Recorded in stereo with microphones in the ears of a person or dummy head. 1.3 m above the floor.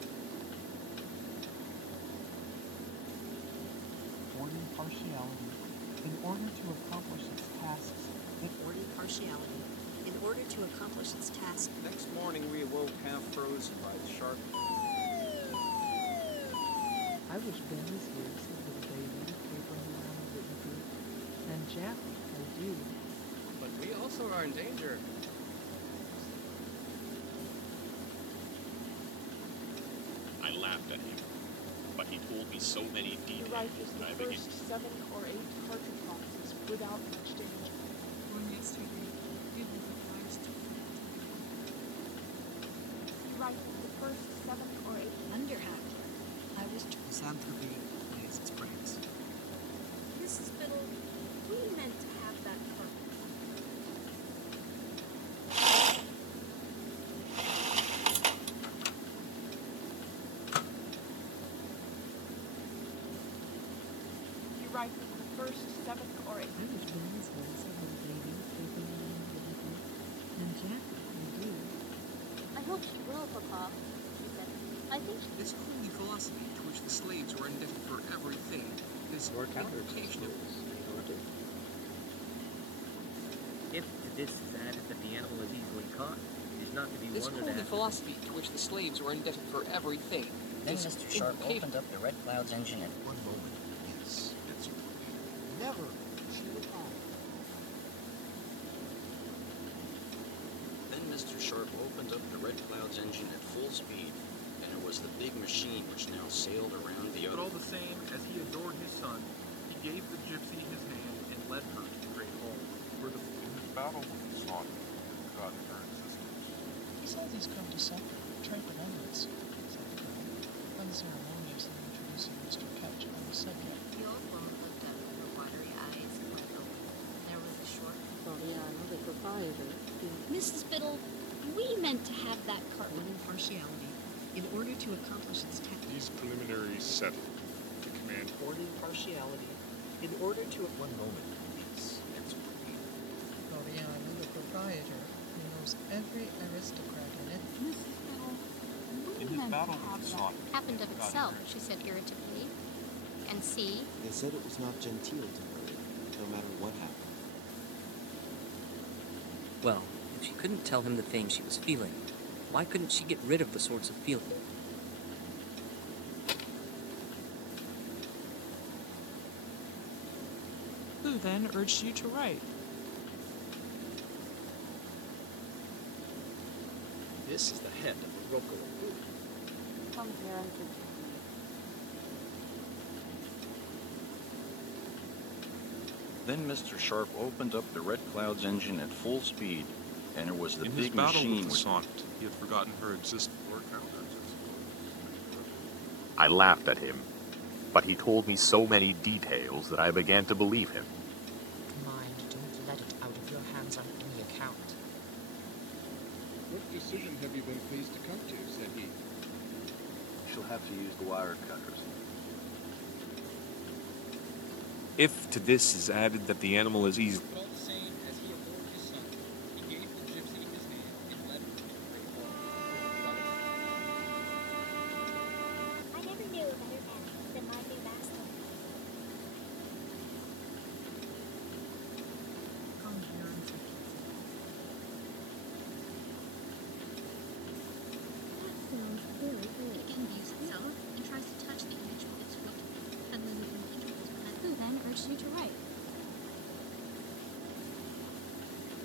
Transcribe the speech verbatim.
Ordered partiality. In order to accomplish its tasks. Ordered partiality. In order to accomplish its task. Next morning we awoke half frozen by the sharp. I wish Ben was here, said little baby, capering around the written group. And Jack, I do. But we also are in danger. I laughed at him, but he told me so many details. You're right, just the first seven or eight cartridge boxes without much danger. One yesterday, it was advised to You're right, the first seven or eight underhacked. I was Misanthropy lays its brains. Missus Biddle, we meant to have that carpet. You're right, the first seven or eight. I was Ben's voice of little baby, sleeping around the living room. And Jack, I do. I hope she will, Papa, she said. I think she... This holy philosophy to which the slaves were indebted for everything is invocation of If to this is added that the animal is easily caught, it is not to be this wondered at. This holy philosophy to which the slaves were indebted for everything. Then Mister Sharp opened up the Red Cloud's engine at one moment. Yes, it's never she would home. Then Mister Sharp opened up the Red Cloud's engine at full speed, and it was the big machine which now sailed around the other. But all the same, as he adored his son, he gave the gypsy his hand and led her to the great hall. Where the in his battle with the Sonic, God her existence. He saw these come to supper, tried to us, said the girl, unceremoniously introducing Mister Ketch on the subject. The old woman looked up with her watery eyes wide open. There was a short Floriano, the proprietor. Missus Biddle, we meant to have that cart. Ordered partiality. In order to accomplish its task. These preliminaries settled. The command. Ordered partiality. In order to... One moment, please. Floriano, the proprietor, who knows every aristocrat in it. Missus Biddle, we in his battle with the Sonic. Happened of itself, she said irritably. And see? They said it was not genteel to murder, no matter what happened. Well, if she couldn't tell him the things she was feeling, why couldn't she get rid of the sorts of feeling? Who then urged you to write? This is the head of the Rocco. Come here and give Then Mister Sharp opened up the Red Cloud's engine at full speed, and it was the In big machine. In his battle with the Sonnet, he had forgotten her existence. I laughed at him, but he told me so many details that I began to believe him. Mind, don't let it out of your hands on any account. What decision have you been pleased to come to, said he. She'll have to use the wire cutters. If to this is added that the animal is easy... But all the same, as he adored his son, he gave the gypsy his hand and led him to the great hall. I never knew a better animal than my new master. Come here and take it. That sounds very good. It can use itself and tries to touch the image with its foot, and then it can control its who then urged you to write?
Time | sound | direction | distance
4.3 | a man speaking | 30° right (ahead or behind) | ?
8.6 | a man speaking | 75° right (ahead or behind) | ?
11.8 | a man speaking | 50° left (ahead or behind) | ?
14.5 | a fire alarm | 35° left (ahead or behind) | ?
17.3 | a woman speaking | 5° left (ahead or behind) | ?
23.6 | a man speaking | 45° right (ahead or behind) | ?
30.4 | a man speaking | 35° right (ahead or behind) | ?
33.4 | a woman speaking | 20° left (ahead or behind) | ?
38.3 | a woman speaking | 55° right (ahead or behind) | ?
43.3 | a woman speaking | 70° left (ahead or behind) | ?
45.3 | a woman speaking | 35° right (ahead or behind) | ?
47.1 | a man speaking | 80° right | ?
50.1 | a woman speaking | 55° right (ahead or behind) | ?
55.5 | a rattle | 40° right (ahead or behind) | ?
58.6 | a microwave | 50° left (ahead or behind) | ?
64.6 | a woman speaking | 5° left (ahead or behind) | ?
66.6 | a woman speaking | 45° right (ahead or behind) | ?
72.5 | a woman speaking | 20° right (ahead or behind) | ?
75.4 | a man speaking | 65° right (ahead or behind) | ?
79.3 | a man speaking | 30° left (ahead or behind) | ?
83.7 | a man speaking | 10° right (ahead or behind) | ?
87.1 | a man speaking | 25° left (ahead or behind) | ?
90.6 | a man speaking | 40° left (ahead or behind) | ?
93.0 | a man speaking | 75° right (ahead or behind) | ?
95.5 | a man speaking | 15° right (ahead or behind) | ?
100.9 | a man speaking | 80° left | ?
107.3 | a man speaking | 15° right (ahead or behind) | ?
113.4 | a man speaking | 15° left (ahead or behind) | ?
117.0 | a woman speaking | 25° right (ahead or behind) | ?
124.0 | a woman speaking | 75° right (ahead or behind) | ?
128.2 | a woman speaking | 25° right (ahead or behind) | ?
130.3 | a woman speaking | 25° right (ahead or behind) | ?
132.9 | a man speaking | 40° right (ahead or behind) | ?
135.9 | a man speaking | 50° right (ahead or behind) | ?
138.4 | a man speaking | 35° left (ahead or behind) | ?
140.8 | a man speaking | 55° left (ahead or behind) | ?
143.5 | a woman speaking | 40° right (ahead or behind) | ?
147.6 | a woman speaking | 20° left (ahead or behind) | ?
149.2 | a man speaking | 40° left (ahead or behind) | ?
150.5 | a woman speaking | 75° left (ahead or behind) | ?
154.0 | a man speaking | 25° right (ahead or behind) | ?
159.6 | a man speaking | 50° right (ahead or behind) | ?
164.3 | a cowbell | 85° left | ?
166.3 | a gunshot | 45° left (ahead or behind) | ?
171.0 | a woman speaking | 80° left | ?
177.2 | a man speaking | 55° right (ahead or behind) | ?
179.9 | a woman speaking | 20° right (ahead or behind) | ?
186.2 | a man speaking | 10° left (ahead or behind) | ?
190.6 | a man speaking | 60° right (ahead or behind) | ?
193.4 | a man speaking | 70° right (ahead or behind) | ?
196.2 | a man speaking | 15° right (ahead or behind) | ?
201.6 | a woman speaking | 55° right (ahead or behind) | ?
206.5 | a man speaking | 30° right (ahead or behind) | ?
210.2 | a man speaking | 15° left (ahead or behind) | ?
215.0 | a man speaking | 40° left (ahead or behind) | ?
217.3 | a man speaking | 35° right (ahead or behind) | ?
222.2 | a violin | 50° right (ahead or behind) | ?
225.9 | a woman speaking | 35° left (ahead or behind) | ?
232.8 | a woman speaking | 75° right (ahead or behind) | ?
238.4 | a woman speaking | 40° right (ahead or behind) | ?
239.7 | a woman speaking | 50° right (ahead or behind) | ?
244.4 | a woman speaking | 75° right (ahead or behind) | ?